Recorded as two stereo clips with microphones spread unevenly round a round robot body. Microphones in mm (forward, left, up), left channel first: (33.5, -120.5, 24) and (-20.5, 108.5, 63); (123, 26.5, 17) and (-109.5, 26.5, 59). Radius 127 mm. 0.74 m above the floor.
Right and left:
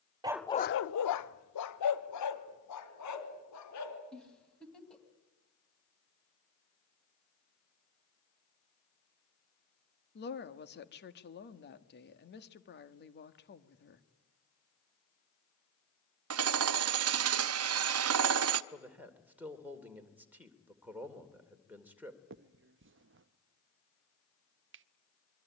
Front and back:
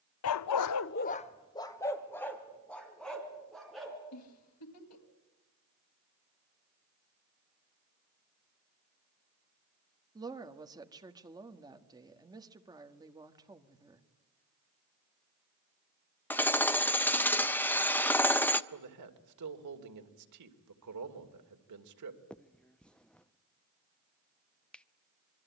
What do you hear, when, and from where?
0.2 s a dog barking: 30° left, 0.7 m; by 4.0 s 90° right, 4.5 m
4.1 s a giggle: 10° left, 3 m
10.2 s a woman speaking: 100° right, 1.6 m
16.3 s hammering: 75° left, 0.8 m
18.7 s a man speaking: 170° right, 2.5 m
22.3 s a finger snap: 75° left, 0.7 m